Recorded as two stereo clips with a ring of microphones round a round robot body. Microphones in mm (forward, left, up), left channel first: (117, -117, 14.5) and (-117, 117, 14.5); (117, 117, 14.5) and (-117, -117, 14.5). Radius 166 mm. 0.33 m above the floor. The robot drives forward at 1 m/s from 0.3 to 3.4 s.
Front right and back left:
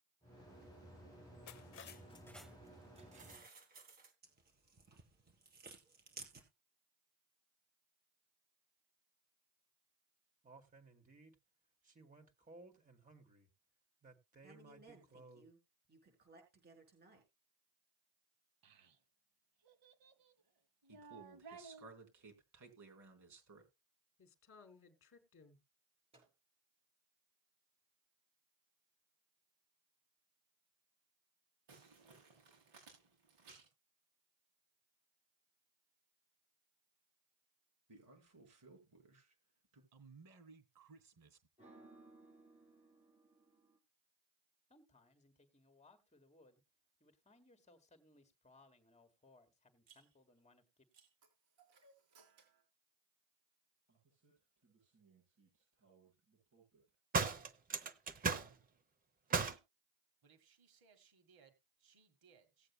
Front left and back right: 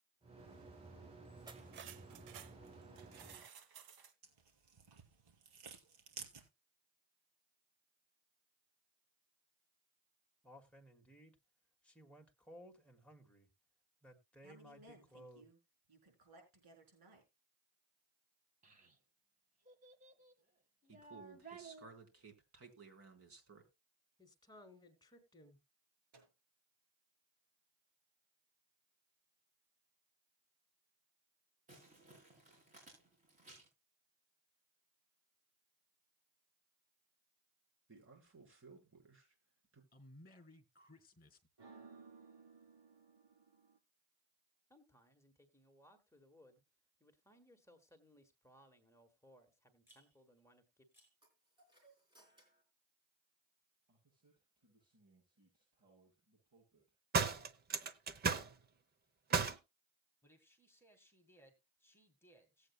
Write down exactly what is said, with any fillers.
Often, indeed, she went cold and hungry, that they How many might men be clothed. Think you, you could collect together tonight? He pulled his scarlet cape tightly around his throat. His tongue had tricked him. The unfulfilled wish to a Merry Christmas. Sometimes, in taking a walk through the wood, you would find yourself suddenly sprawling on all fours, having trampled on one of Gip's. Opposite to the singing seats towered the pulpit. But if she says she did, she did.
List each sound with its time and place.
1.5 s cutlery clinking: 60° right, 0.9 m; by 4.1 s 160° right, 1.8 m
4.2 s tearing paper: 160° right, 2.5 m
10.4 s a man speaking: 125° left, 1.6 m
14.4 s a woman speaking: 160° right, 5 m
18.6 s a child speaking: 160° left, 1.9 m
20.9 s a man speaking: 175° left, 4 m
24.2 s a woman speaking: 25° right, 1.5 m
26.1 s a microwave: 150° right, 6 m
31.7 s crumpling: 155° left, 6 m
37.9 s a man speaking: 170° left, 5.5 m
39.9 s a man speaking: 110° left, 2 m
41.6 s a piano: 150° right, 3 m
44.7 s a man speaking: 20° right, 1.4 m
49.9 s a rattle: 140° left, 5 m
51.2 s a chime: 150° left, 4 m
53.9 s a man speaking: straight behind, 8.5 m
57.1 s a door slam: 175° right, 0.9 m
60.2 s a man speaking: 130° left, 1.8 m